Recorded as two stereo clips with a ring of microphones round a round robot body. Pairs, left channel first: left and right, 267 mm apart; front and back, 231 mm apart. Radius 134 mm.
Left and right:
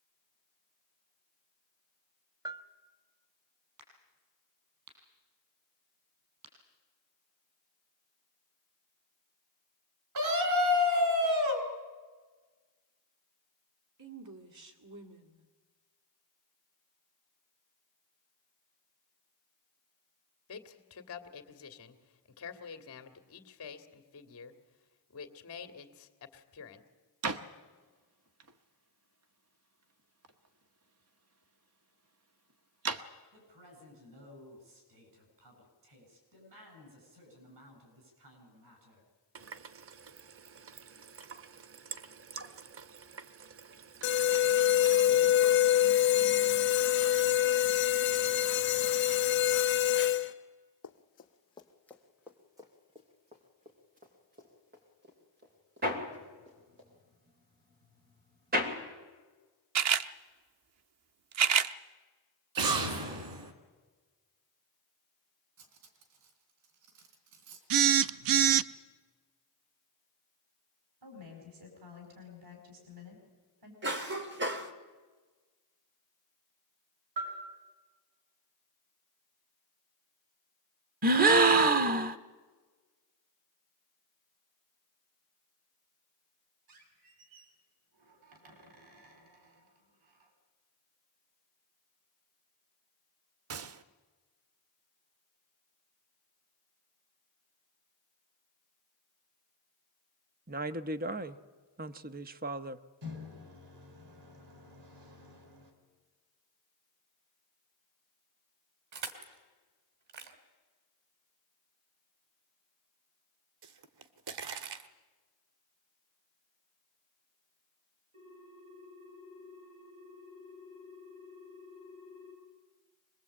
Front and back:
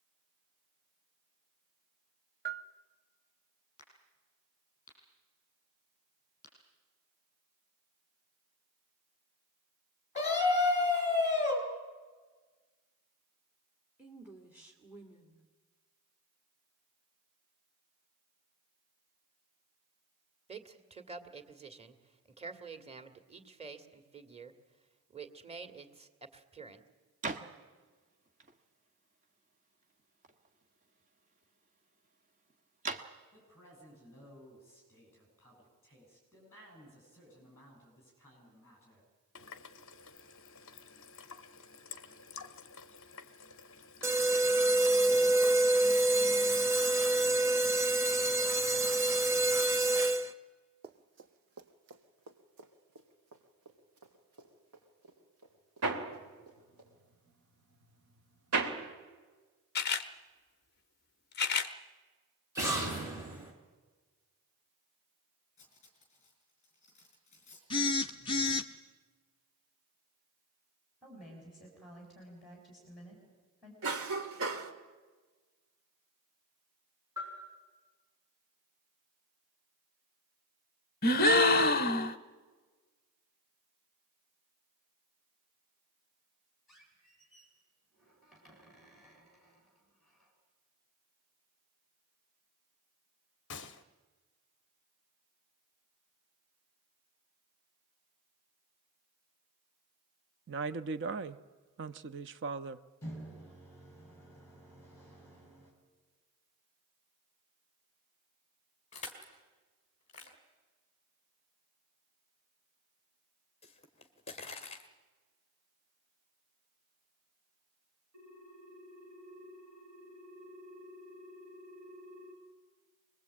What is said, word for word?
English women. Biggs took up a position and carefully examined each face and figure which made its appearance. The present low state of public taste demands a certain amount of this kind of matter. Oh, Mandy, said Polly, turning back just a minute. I Neither did I, answered his father.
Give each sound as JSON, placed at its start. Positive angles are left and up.
{"t": 2.5, "sound": "a bell", "azimuth_deg": -160, "distance_m": 1.0}
{"t": 3.8, "sound": "a crack", "azimuth_deg": -65, "distance_m": 6.0}
{"t": 10.2, "sound": "a scream", "azimuth_deg": -65, "distance_m": 4.5}
{"t": 14.0, "sound": "a woman speaking", "azimuth_deg": -95, "distance_m": 2.5}
{"t": 20.5, "sound": "a man speaking", "azimuth_deg": 120, "distance_m": 2.5}
{"t": 27.2, "sound": "a door slam", "azimuth_deg": -120, "distance_m": 1.2}
{"t": 33.3, "sound": "a man speaking", "azimuth_deg": -80, "distance_m": 9.0}
{"t": 39.4, "sound": "a running tap", "azimuth_deg": -45, "distance_m": 0.8}
{"t": 44.0, "sound": "an alarm", "azimuth_deg": 105, "distance_m": 1.3}
{"t": 50.8, "sound": "running footsteps", "azimuth_deg": 135, "distance_m": 2.0}
{"t": 55.8, "sound": "hammering", "azimuth_deg": -145, "distance_m": 3.0}
{"t": 59.8, "sound": "a camera shutter", "azimuth_deg": -55, "distance_m": 0.7}
{"t": 62.5, "sound": "an explosion", "azimuth_deg": -100, "distance_m": 2.5}
{"t": 65.6, "sound": "cutlery clinking", "azimuth_deg": -65, "distance_m": 3.5}
{"t": 67.7, "sound": "a phone buzzing", "azimuth_deg": -75, "distance_m": 0.6}
{"t": 71.0, "sound": "a woman speaking", "azimuth_deg": -90, "distance_m": 5.0}
{"t": 73.8, "sound": "a cough", "azimuth_deg": -140, "distance_m": 2.5}
{"t": 77.2, "sound": "a bell", "azimuth_deg": -100, "distance_m": 6.0}
{"t": 81.0, "sound": "a gasp", "azimuth_deg": -40, "distance_m": 0.7}
{"t": 86.7, "sound": "a squeak", "azimuth_deg": -90, "distance_m": 4.0}
{"t": 93.5, "sound": "a gunshot", "azimuth_deg": -50, "distance_m": 0.9}
{"t": 100.5, "sound": "a woman speaking", "azimuth_deg": -145, "distance_m": 0.8}
{"t": 103.0, "sound": "a microwave", "azimuth_deg": -80, "distance_m": 4.5}
{"t": 108.9, "sound": "crushing", "azimuth_deg": -65, "distance_m": 2.5}
{"t": 113.6, "sound": "a pop", "azimuth_deg": -70, "distance_m": 1.3}
{"t": 118.1, "sound": "a ringtone", "azimuth_deg": -155, "distance_m": 10.0}